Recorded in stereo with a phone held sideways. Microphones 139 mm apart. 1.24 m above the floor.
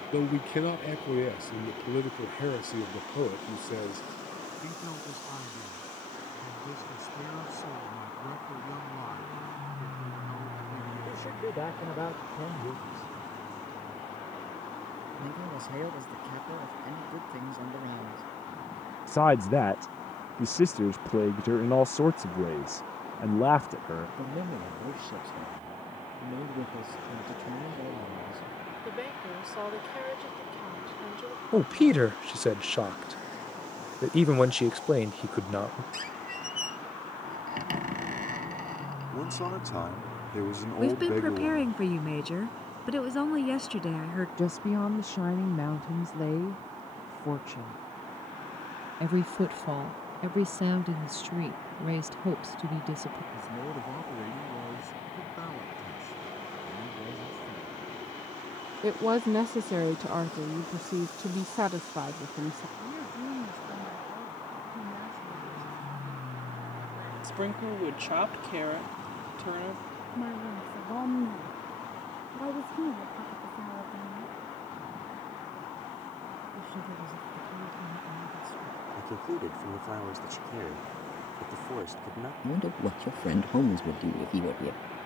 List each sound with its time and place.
0.1 s a man speaking: 75° left (ahead or behind)
4.6 s a man speaking: 20° left (ahead or behind)
11.1 s a man speaking: 25° left (ahead or behind)
15.2 s a man speaking: 75° right (ahead or behind)
19.1 s a man speaking: 20° left (ahead or behind)
24.2 s a man speaking: 85° right
28.9 s a woman speaking: 5° right (ahead or behind)
31.5 s a man speaking: 5° right (ahead or behind)
35.9 s a squeak: 85° right
39.1 s a man speaking: 20° left (ahead or behind)
40.8 s a woman speaking: centre (ahead or behind)
44.4 s a woman speaking: 20° left (ahead or behind)
49.0 s a woman speaking: 45° right (ahead or behind)
53.3 s a man speaking: 20° left (ahead or behind)
58.8 s a woman speaking: 30° right (ahead or behind)
62.8 s a woman speaking: 20° right (ahead or behind)
67.2 s a woman speaking: 65° right (ahead or behind)
70.2 s a woman speaking: 20° left (ahead or behind)
76.5 s a woman speaking: 75° right (ahead or behind)
79.0 s a man speaking: 25° right (ahead or behind)
82.4 s a man speaking: 75° left (ahead or behind)